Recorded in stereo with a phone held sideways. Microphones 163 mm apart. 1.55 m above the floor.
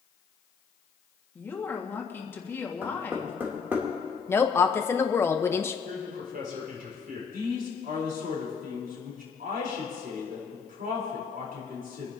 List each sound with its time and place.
1.4 s a woman speaking: 15° left (ahead or behind), 1.7 m
2.8 s knocking: 10° right (ahead or behind), 2.5 m
4.3 s a woman speaking: 15° left (ahead or behind), 0.9 m
5.8 s a man speaking: 70° right (ahead or behind), 5 m
7.3 s a man speaking: 65° right (ahead or behind), 3.5 m